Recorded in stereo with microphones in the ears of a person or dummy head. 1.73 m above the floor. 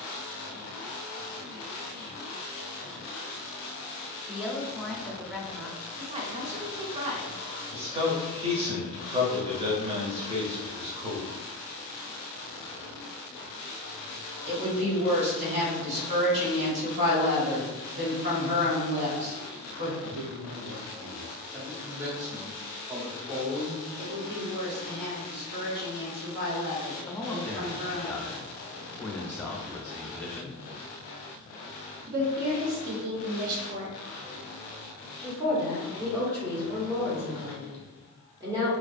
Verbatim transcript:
The yellow point of the retina is attention to detail. The scout hastened to cover the dead man's face with his coat. It would be worse to have a discouraging answer by letter than from her own lips. But it didn't matter what I did. At the commencement of the following... It would be worse to have a discouraging answer by letter than from her own lips. Pointed south towards the same position. But Beard is speaking English for... Before that, the oak trees were lords in the land. And now...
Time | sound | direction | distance
4.3 | a woman speaking | centre (ahead or behind) | 0.5 m
6.0 | a woman speaking | 35° right (ahead or behind) | 0.6 m
7.7 | a man speaking | 25° right (ahead or behind) | 0.7 m
14.5 | a woman speaking | 60° right (ahead or behind) | 1.6 m
20.0 | a man speaking | 75° right (ahead or behind) | 0.6 m
21.5 | a man speaking | 15° right (ahead or behind) | 0.7 m
24.0 | a woman speaking | 65° right (ahead or behind) | 1.6 m
27.1 | a man speaking | 15° left (ahead or behind) | 0.5 m
32.1 | a woman speaking | 50° right (ahead or behind) | 0.7 m
35.2 | a woman speaking | 25° right (ahead or behind) | 1.1 m